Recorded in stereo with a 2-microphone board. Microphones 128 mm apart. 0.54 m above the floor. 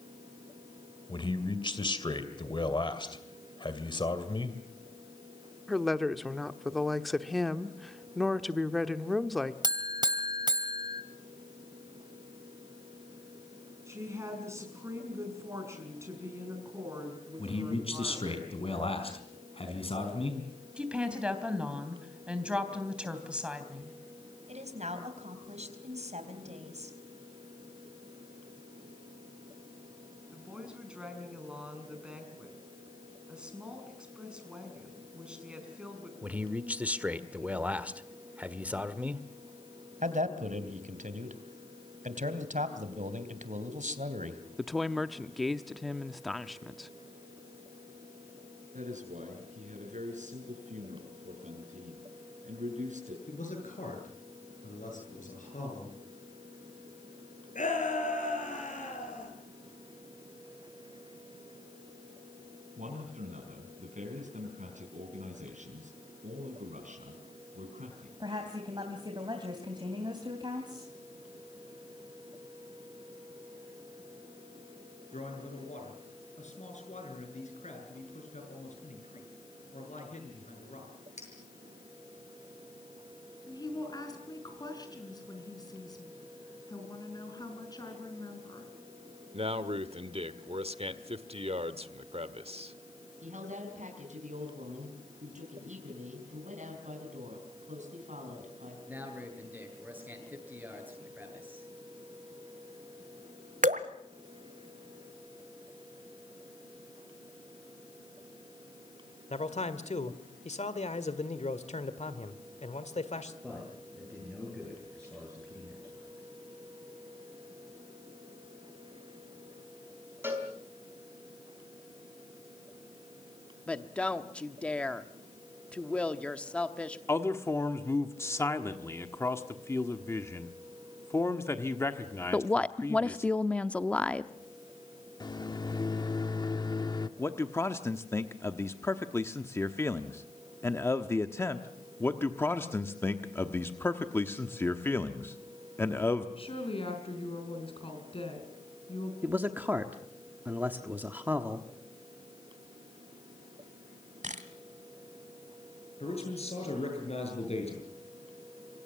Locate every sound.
1.1 s a man speaking: 40° left (ahead or behind), 2.5 m
5.7 s a woman speaking: centre (ahead or behind), 1.1 m
9.6 s a buzzer: 35° right (ahead or behind), 1.4 m
13.9 s a woman speaking: 20° right (ahead or behind), 6.5 m
17.4 s a man speaking: 50° left (ahead or behind), 5 m
20.8 s a woman speaking: 10° right (ahead or behind), 3 m
24.5 s a woman speaking: 60° right (ahead or behind), 4 m
30.3 s a woman speaking: 5° right (ahead or behind), 6 m
36.2 s a man speaking: 10° right (ahead or behind), 1.4 m
40.0 s a man speaking: 75° right (ahead or behind), 2.5 m
44.6 s a woman speaking: centre (ahead or behind), 0.6 m
48.7 s a man speaking: 70° right (ahead or behind), 8.5 m
53.3 s a man speaking: 85° left, 9 m
57.5 s a shout: 75° left (ahead or behind), 9 m
62.8 s a man speaking: 75° right (ahead or behind), 4.5 m
68.2 s a woman speaking: 35° right (ahead or behind), 3 m
75.1 s a man speaking: 65° left (ahead or behind), 6.5 m
81.2 s a clink: 60° left (ahead or behind), 6.5 m
83.5 s a woman speaking: 30° left (ahead or behind), 5 m
89.3 s a man speaking: 50° right (ahead or behind), 1.4 m
93.2 s a woman speaking: 70° right (ahead or behind), 5.5 m
98.9 s a man speaking: 15° right (ahead or behind), 8.5 m
103.6 s dripping: 80° right, 1.4 m
109.3 s a man speaking: 60° left (ahead or behind), 1.8 m
113.4 s a man speaking: 5° left (ahead or behind), 10 m
120.2 s a cowbell: 15° right (ahead or behind), 4.5 m
123.7 s a woman speaking: 10° left (ahead or behind), 1.1 m
127.1 s a man speaking: 20° left (ahead or behind), 1.5 m
132.3 s a woman speaking: 10° left (ahead or behind), 0.7 m
135.2 s a microwave: 35° left (ahead or behind), 0.9 m
137.2 s a man speaking: 20° left (ahead or behind), 1.0 m
142.0 s a man speaking: 20° left (ahead or behind), 1.2 m
146.4 s a woman speaking: 45° left (ahead or behind), 5 m
149.2 s a man speaking: 15° right (ahead or behind), 1.1 m
154.2 s a camera shutter: 75° right (ahead or behind), 1.6 m
156.0 s a man speaking: 55° left (ahead or behind), 8 m